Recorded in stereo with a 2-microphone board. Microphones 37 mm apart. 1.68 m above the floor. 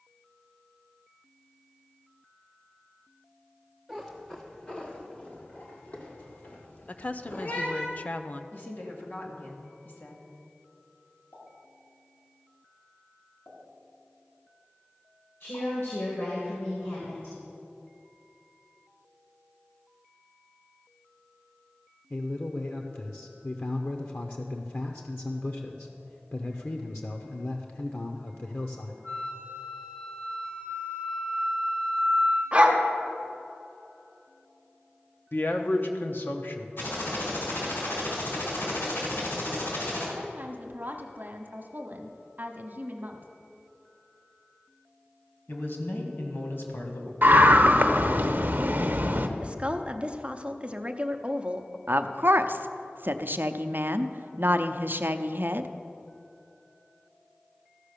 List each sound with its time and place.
3.9 s a cat meowing: 5° left (ahead or behind), 1.4 m; by 7.9 s 60° left (ahead or behind), 2.5 m
6.9 s a woman speaking: 40° left (ahead or behind), 0.5 m
8.5 s a woman speaking: 50° left (ahead or behind), 1.9 m
11.3 s a pop: 80° left, 4 m
15.4 s a woman speaking: 85° left, 2.5 m
22.1 s a man speaking: 65° left (ahead or behind), 0.7 m
29.0 s a flute: 85° left, 4 m
32.5 s a dog barking: 30° right (ahead or behind), 1.3 m
35.3 s a man speaking: 55° left (ahead or behind), 1.0 m
36.8 s typing on a keyboard: 70° left (ahead or behind), 4 m
40.1 s a woman speaking: 50° right (ahead or behind), 1.0 m
45.5 s a man speaking: 70° left (ahead or behind), 2.0 m
47.2 s a scream: 55° right (ahead or behind), 0.9 m
49.4 s a woman speaking: 30° right (ahead or behind), 0.7 m
51.9 s a woman speaking: 60° right (ahead or behind), 0.5 m